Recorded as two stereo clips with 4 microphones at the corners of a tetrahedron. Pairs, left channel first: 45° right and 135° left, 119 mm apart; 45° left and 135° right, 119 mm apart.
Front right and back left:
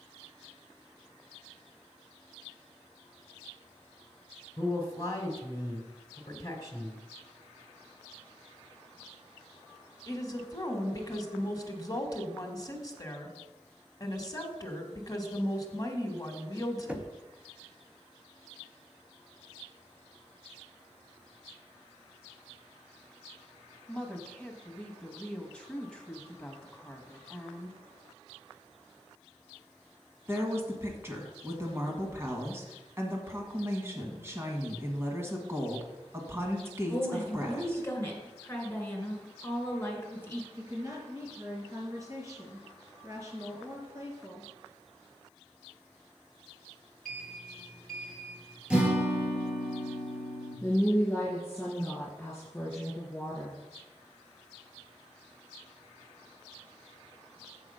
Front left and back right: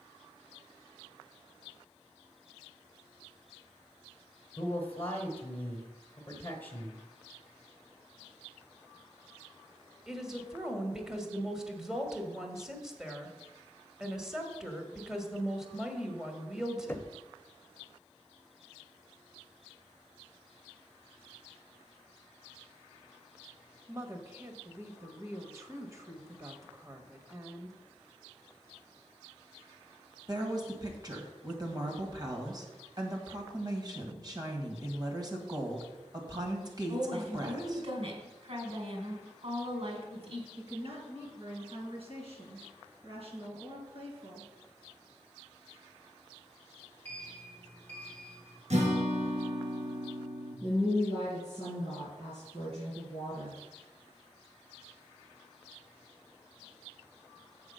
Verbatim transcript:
Who will fly to me for protection? It is a throne because the most exalted one sits there, and a scepter because the most mighty one wields it. Mother can't believe the real, true truth about the carpet, and... There was the picture with the marble palace and the proclamation shining in letters of gold upon its gates oh, of brass. He's done it, cried Diana, all alike with each. He could not meet her in conversation, rational or playful. The newly lighted sun god asked for a drink of water.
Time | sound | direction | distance
4.6 | a man speaking | 10° right | 1.4 m
10.1 | a woman speaking | 55° right | 1.2 m
16.9 | knocking | 85° left | 0.6 m
23.9 | a woman speaking | 115° right | 1.1 m
30.3 | a woman speaking | 170° right | 1.7 m
36.9 | a woman speaking | 115° right | 2.5 m
40.6 | a woman speaking | 165° right | 3 m
47.0 | a sliding door | 130° right | 2 m
48.7 | a guitar | 145° right | 2.5 m
50.6 | a woman speaking | 110° right | 3.5 m